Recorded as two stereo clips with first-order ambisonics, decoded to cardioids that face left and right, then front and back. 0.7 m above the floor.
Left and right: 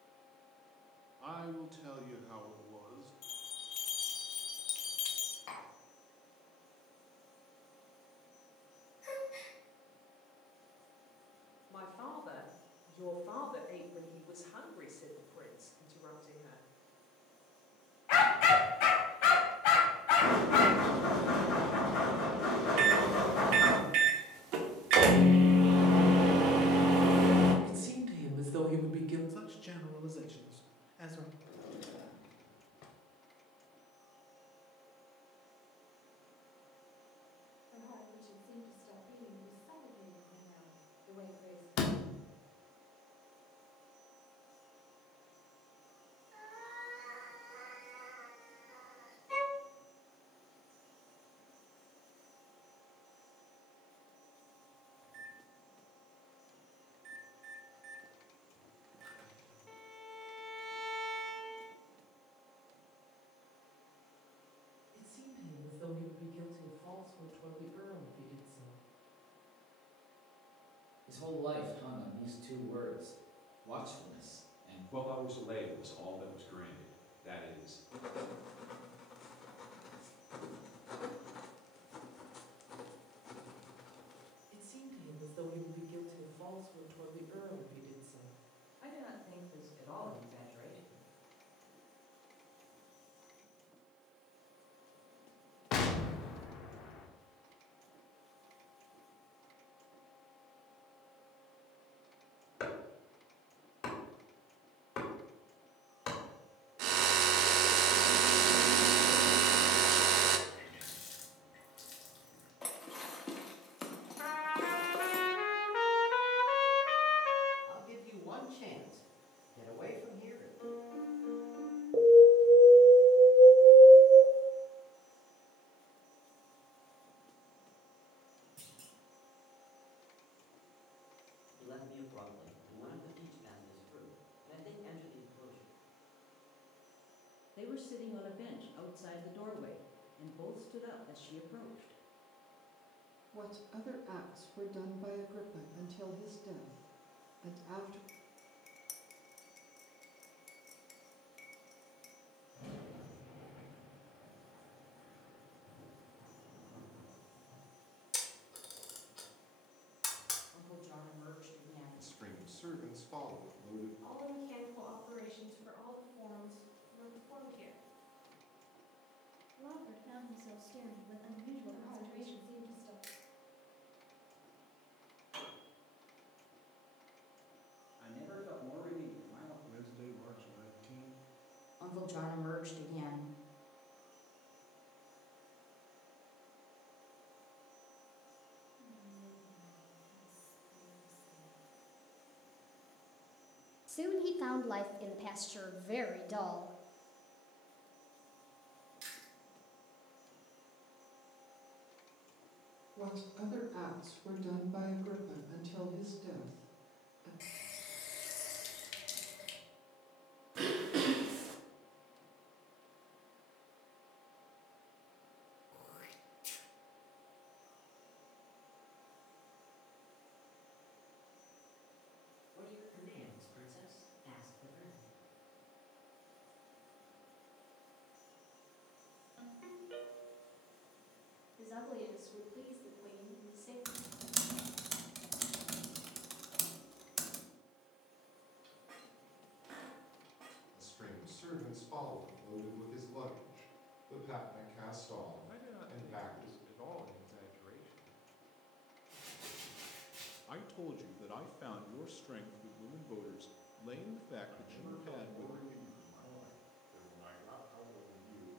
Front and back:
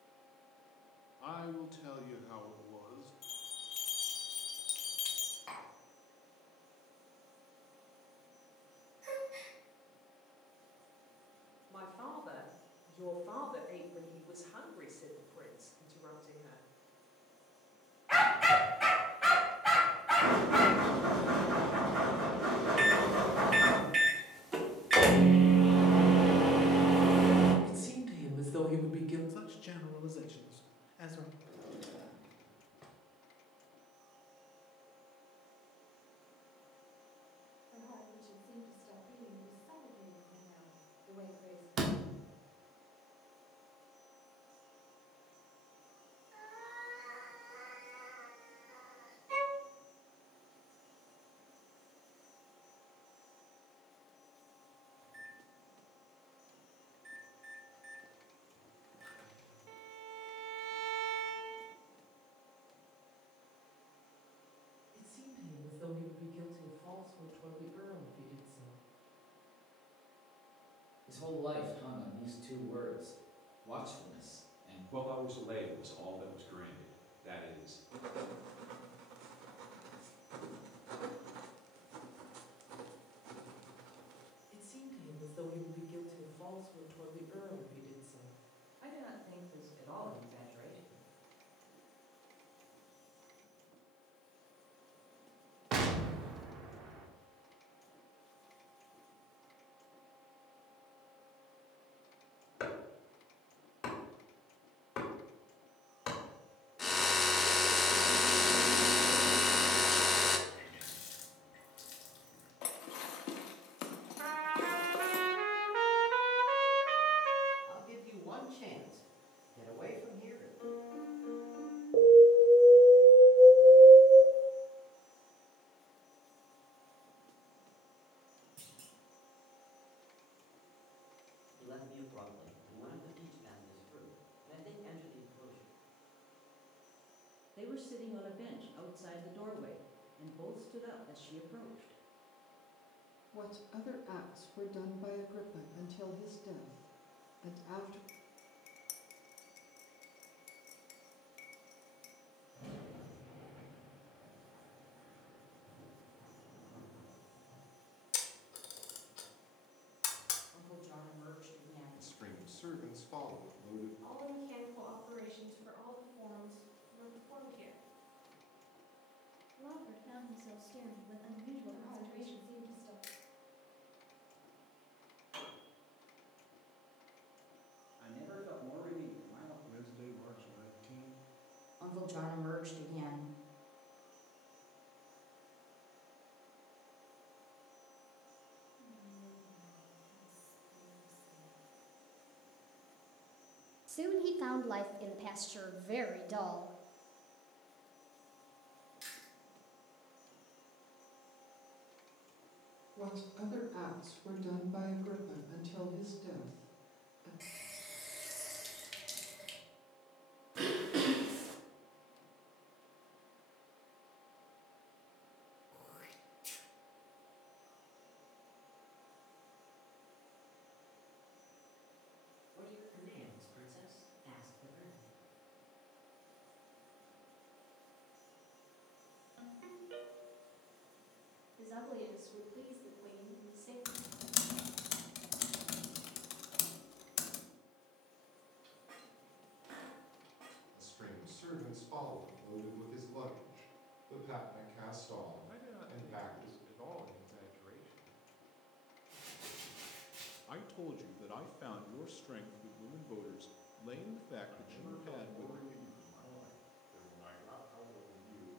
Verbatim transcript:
I will tell you how it was. My father, your father ate when he was hungry, said the prince, interrupting her. It seemed to him as though he would begin such generalizations as are he would be guilty of falsehood toward the Earl if he did so. His whole life hung on these two words, watchfulness and... Twelve hours delay was all that was granted. That is... It seemed to him as though he would be guilty of falsehood toward the Earl if he did so. I do not think this at all an exaggeration. Abruptly, and one of the beach passengers through, and I think entered the enclosure. They were sitting on a bench outside the doorway, and both stood up as she approached. What other acts were done by Agrippa until his death, and after... Servants follow, loaded. All the mechanical operations for all the forms were performed here. Robert found himself staring with unusual concentration. Seemed to stop. I never felt more relieved in my life. Wednesday, March nineteenth. Uncle John emerged again. Soon he found life in the pasture very dull. What other acts were done by Agrippa until his death? What are your commands, Princess? Asked the prince. His ugliness would please the queen and the saint. A string of servants followed, loaded with his luggage. The Patna cast off and packed his at all an exaggeration. I told you that I found your strength with women voters laying the fact that you had with her.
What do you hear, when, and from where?
1.2 s a man speaking: 20° right, 0.8 m
3.2 s a bell: 50° left, 0.7 m
5.5 s tapping: 85° left, 1.8 m
9.0 s a gasp: 145° left, 3 m
11.7 s a man speaking: 95° left, 1.4 m
18.1 s a dog barking: 95° left, 1.1 m
20.2 s knocking: 125° left, 3 m
22.8 s a microwave: 105° right, 1.3 m
27.6 s a woman speaking: 105° right, 1.6 m
29.3 s a man speaking: 10° left, 0.9 m
31.4 s a drawer: 95° left, 0.9 m
37.7 s a woman speaking: 95° left, 2.5 m
41.8 s a door slam: 125° left, 1.0 m
46.3 s a cat meowing: 135° right, 1.4 m
49.3 s a violin: 170° left, 3 m
55.0 s a microwave: 120° right, 0.8 m
59.7 s a violin: straight behind, 0.5 m
64.9 s a woman speaking: 115° right, 3 m
71.1 s a man speaking: 110° right, 1.9 m
74.9 s a man speaking: 160° left, 1.8 m
77.9 s writing: 155° left, 0.7 m
84.5 s a woman speaking: 90° right, 1.7 m
88.8 s a man speaking: 145° left, 2.5 m
95.7 s an explosion: 135° left, 0.9 m
102.6 s chopping: 55° left, 2.5 m
106.8 s a drill: 75° right, 0.6 m
110.5 s a running tap: 35° left, 1.4 m
112.6 s dishes clattering: 15° left, 0.8 m
114.2 s a trumpet: 145° left, 0.9 m
117.7 s a man speaking: 110° left, 3 m
120.6 s a piano: 45° left, 1.9 m
121.9 s an alarm: 140° right, 1.1 m
128.6 s a clunk: 160° right, 2 m
131.6 s a man speaking: 115° left, 3 m
137.6 s a woman speaking: 100° left, 0.8 m
143.3 s a woman speaking: 30° right, 0.8 m
148.1 s cutlery clinking: 20° left, 0.6 m
152.6 s a crack: 125° left, 3 m
158.1 s a camera shutter: 15° left, 1.1 m
160.5 s a woman speaking: 60° left, 1.6 m
161.9 s a man speaking: 5° left, 1.0 m
164.0 s a woman speaking: 145° left, 3.5 m
169.6 s a woman speaking: 120° right, 1.0 m
171.7 s a woman speaking: 140° right, 3 m
173.0 s chewing: 10° right, 0.9 m
175.3 s a piano: 155° right, 3 m
178.0 s a man speaking: 175° left, 1.0 m
179.7 s a man speaking: 135° right, 0.8 m
181.8 s a woman speaking: 125° left, 1.4 m
188.8 s whispering: 135° left, 1.5 m
193.9 s a woman speaking: 175° left, 0.6 m
199.0 s chewing: 110° right, 2.5 m
203.0 s a woman speaking: 145° right, 3 m
207.4 s a running tap: 95° left, 0.7 m
210.6 s throat clearing: 135° right, 0.8 m
215.7 s throat clearing: 80° left, 0.7 m
222.6 s a woman speaking: 135° left, 2 m
229.4 s a ringtone: 165° right, 1.5 m
231.6 s a woman speaking: 170° left, 1.5 m
233.8 s typing on a keyboard: 25° right, 0.6 m
238.6 s a squeak: 140° right, 0.9 m
240.7 s a man speaking: 170° left, 3 m
245.5 s a man speaking: 100° left, 0.9 m
249.1 s crumpling: 160° right, 3 m
250.5 s a man speaking: 40° left, 0.5 m
254.5 s a man speaking: 105° right, 2 m